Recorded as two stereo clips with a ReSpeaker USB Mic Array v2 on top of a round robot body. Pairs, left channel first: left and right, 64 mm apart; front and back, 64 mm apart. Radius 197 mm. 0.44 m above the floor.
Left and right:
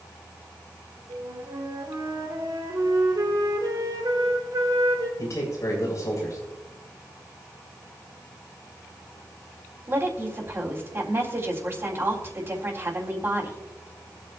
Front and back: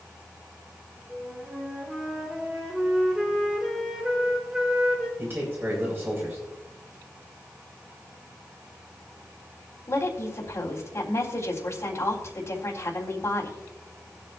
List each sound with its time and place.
1.1 s a flute: 105° right, 5.5 m
5.2 s a man speaking: 130° left, 7.5 m
9.9 s a woman speaking: 40° right, 3.5 m